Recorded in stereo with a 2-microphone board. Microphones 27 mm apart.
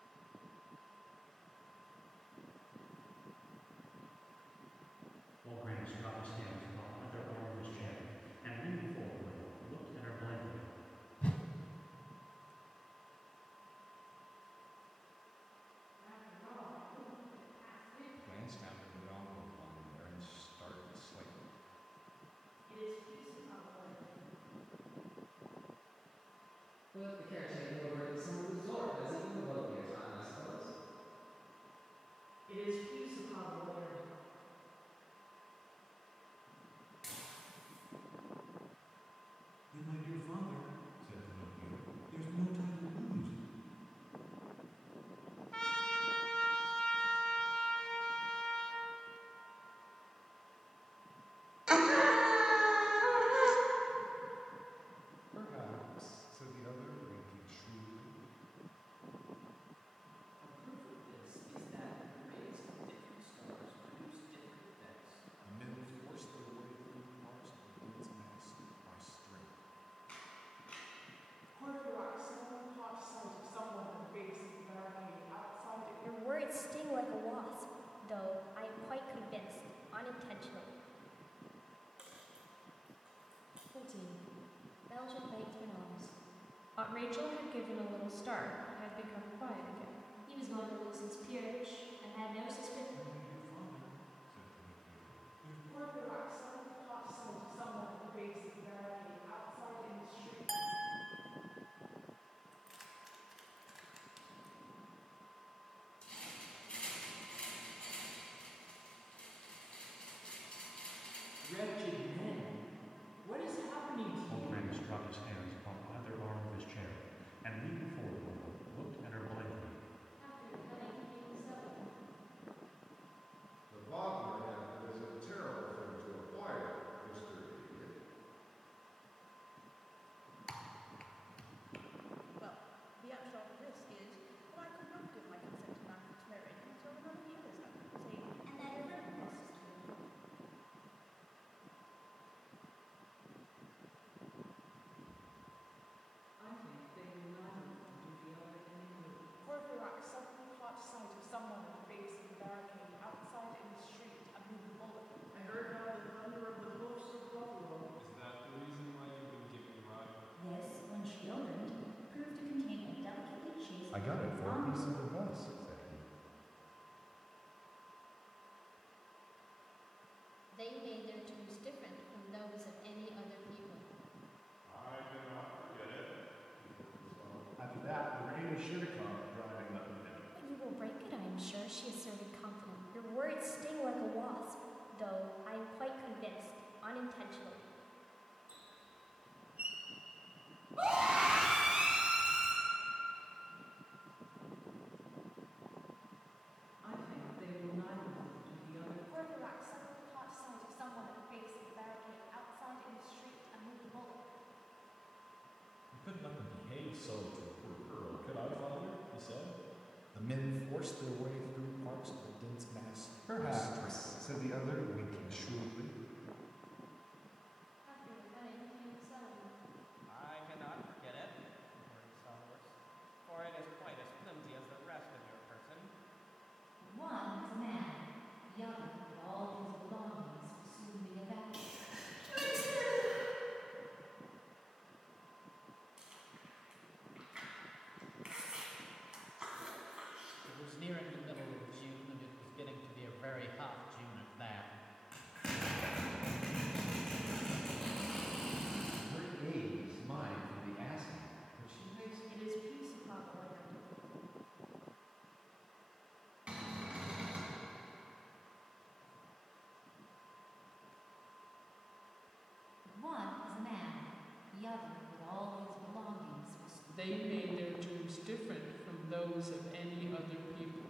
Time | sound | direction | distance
5.4 | a man speaking | 65° left (ahead or behind) | 3.5 m
11.2 | a whoosh | 60° left (ahead or behind) | 0.7 m
16.0 | a woman speaking | 75° left (ahead or behind) | 3.5 m
18.2 | a man speaking | 20° left (ahead or behind) | 1.4 m
22.7 | a woman speaking | 20° right (ahead or behind) | 2 m
26.9 | a man speaking | 35° left (ahead or behind) | 3 m
32.5 | a woman speaking | 65° right (ahead or behind) | 2.5 m
37.0 | dishes clattering | 10° left (ahead or behind) | 3 m
39.7 | a man speaking | 5° right (ahead or behind) | 2.5 m
45.5 | a trumpet | 25° left (ahead or behind) | 0.7 m
51.7 | a scream | 35° right (ahead or behind) | 1.2 m
55.4 | a man speaking | 25° left (ahead or behind) | 1.3 m
60.4 | a man speaking | 50° right (ahead or behind) | 2 m
65.4 | a man speaking | 10° right (ahead or behind) | 1.4 m
70.1 | a camera shutter | 60° left (ahead or behind) | 2.5 m
71.5 | a woman speaking | 40° right (ahead or behind) | 2.5 m
76.0 | a woman speaking | 5° right (ahead or behind) | 1.0 m
82.0 | a dropped coin | 35° right (ahead or behind) | 2.0 m
83.7 | a woman speaking | 25° left (ahead or behind) | 0.9 m
86.8 | a woman speaking | 5° left (ahead or behind) | 1.2 m
90.3 | a woman speaking | 20° right (ahead or behind) | 2 m
92.9 | a man speaking | 25° left (ahead or behind) | 3 m
95.7 | a woman speaking | 10° right (ahead or behind) | 3 m
100.5 | a clink | 10° right (ahead or behind) | 0.9 m
102.5 | keys jangling | 15° right (ahead or behind) | 1.2 m
106.0 | a rattle | 50° left (ahead or behind) | 1.8 m
111.4 | a man speaking | 15° right (ahead or behind) | 3.5 m
114.3 | a man speaking | 45° left (ahead or behind) | 1.3 m
120.2 | a woman speaking | 50° left (ahead or behind) | 4 m
123.7 | a man speaking | 55° left (ahead or behind) | 3 m
130.5 | typing on a keyboard | 45° left (ahead or behind) | 0.8 m
132.4 | a woman speaking | 10° right (ahead or behind) | 1.1 m
138.5 | a woman speaking | 30° left (ahead or behind) | 2 m
145.1 | ticking | 45° right (ahead or behind) | 4 m
146.4 | a woman speaking | 5° left (ahead or behind) | 2.5 m
149.4 | a woman speaking | 25° left (ahead or behind) | 1.3 m
155.3 | a woman speaking | 65° right (ahead or behind) | 2 m
158.0 | a man speaking | 5° left (ahead or behind) | 2.5 m
160.4 | a woman speaking | 15° left (ahead or behind) | 2.0 m
163.9 | a man speaking | 15° right (ahead or behind) | 1.1 m
170.5 | a woman speaking | 25° left (ahead or behind) | 1.1 m
174.6 | a man speaking | 60° left (ahead or behind) | 3.5 m
177.6 | a man speaking | 35° right (ahead or behind) | 1.3 m
180.3 | a woman speaking | 20° right (ahead or behind) | 0.9 m
182.9 | a woman speaking | 20° right (ahead or behind) | 1.1 m
188.5 | a squeak | 90° right | 1.2 m
190.8 | a scream | 45° right (ahead or behind) | 2 m
196.8 | a woman speaking | 30° right (ahead or behind) | 3 m
199.1 | a woman speaking | 30° right (ahead or behind) | 1.7 m
205.9 | a man speaking | 15° left (ahead or behind) | 1.0 m
210.1 | a man speaking | 15° right (ahead or behind) | 1.1 m
213.3 | a man speaking | 20° left (ahead or behind) | 1.2 m
217.8 | a woman speaking | centre (ahead or behind) | 1.7 m
220.1 | a man speaking | 25° left (ahead or behind) | 1.1 m
226.8 | a woman speaking | 30° left (ahead or behind) | 1.7 m
231.5 | a sneeze | 10° right (ahead or behind) | 1.9 m
236.0 | chewing | 30° right (ahead or behind) | 1.9 m
240.5 | a man speaking | 35° left (ahead or behind) | 1.0 m
245.1 | a zipper | 35° left (ahead or behind) | 4 m
249.1 | a man speaking | 40° right (ahead or behind) | 1.5 m
252.3 | a woman speaking | 20° right (ahead or behind) | 1.8 m
256.5 | a cupboard door | 55° right (ahead or behind) | 2.5 m
262.9 | a woman speaking | 25° right (ahead or behind) | 1.5 m
266.9 | a woman speaking | 20° right (ahead or behind) | 1.1 m